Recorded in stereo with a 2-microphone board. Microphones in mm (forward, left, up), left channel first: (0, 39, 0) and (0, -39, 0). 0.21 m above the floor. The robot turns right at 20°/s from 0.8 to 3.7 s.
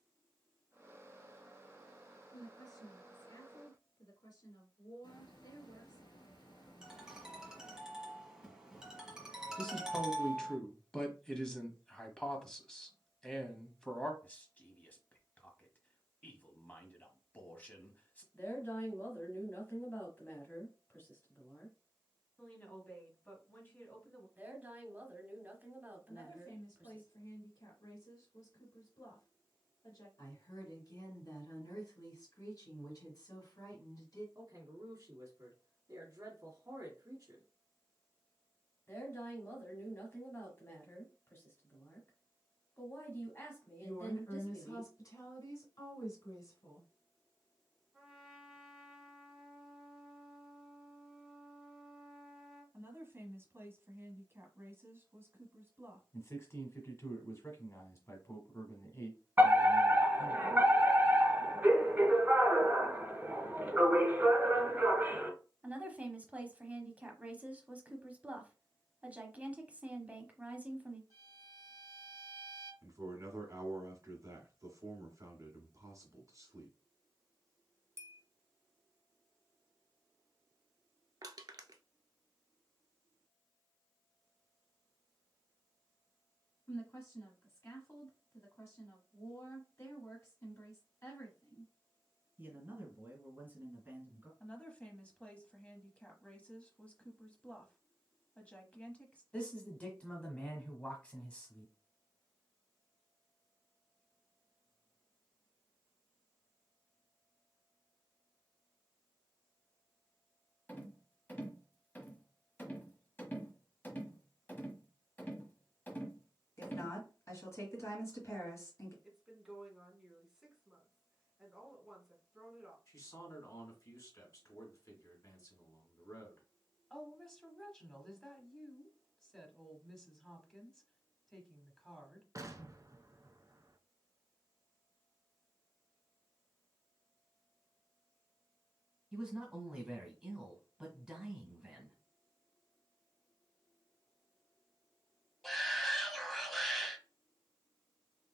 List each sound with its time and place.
2.3 s a woman speaking: 55° left (ahead or behind), 1.9 m; by 6.0 s 60° left (ahead or behind), 1.9 m
5.0 s a hiss: 70° left (ahead or behind), 1.6 m
6.8 s a ringtone: 10° right (ahead or behind), 1.3 m
9.6 s a man speaking: 10° left (ahead or behind), 1.1 m
14.2 s a man speaking: 20° left (ahead or behind), 1.2 m
18.3 s a woman speaking: 25° left (ahead or behind), 1.0 m
22.4 s a woman speaking: 25° left (ahead or behind), 1.6 m
24.4 s a woman speaking: 25° right (ahead or behind), 1.1 m
26.1 s a woman speaking: 55° left (ahead or behind), 2.5 m
30.2 s a woman speaking: 55° left (ahead or behind), 2.5 m
34.4 s a man speaking: 35° right (ahead or behind), 1.7 m
38.9 s a woman speaking: 30° left (ahead or behind), 1.4 m
43.8 s a woman speaking: 50° left (ahead or behind), 2.5 m
47.9 s a trumpet: 5° right (ahead or behind), 1.9 m
52.7 s a woman speaking: 30° right (ahead or behind), 1.6 m
56.1 s a man speaking: 35° left (ahead or behind), 1.2 m
59.4 s a fire alarm: 25° right (ahead or behind), 3 m
65.6 s a woman speaking: 20° right (ahead or behind), 1.0 m
71.1 s a violin: 45° left (ahead or behind), 2.5 m
72.8 s a man speaking: 45° right (ahead or behind), 1.5 m
78.0 s a bell: 35° right (ahead or behind), 0.6 m
81.2 s crushing: 55° right (ahead or behind), 0.6 m
86.7 s a woman speaking: 35° left (ahead or behind), 1.3 m
92.4 s a man speaking: 25° right (ahead or behind), 2.5 m
94.4 s a woman speaking: 15° left (ahead or behind), 1.0 m
99.3 s a man speaking: 15° left (ahead or behind), 1.1 m
110.7 s a rattle: 20° left (ahead or behind), 1.4 m
116.6 s a woman speaking: 40° left (ahead or behind), 2.5 m
119.0 s a woman speaking: 5° right (ahead or behind), 1.8 m
122.9 s a man speaking: 45° left (ahead or behind), 1.9 m
126.9 s a woman speaking: 10° left (ahead or behind), 1.0 m
132.3 s an explosion: 45° right (ahead or behind), 0.6 m
139.1 s a man speaking: 10° right (ahead or behind), 1.7 m
145.4 s a shout: centre (ahead or behind), 1.0 m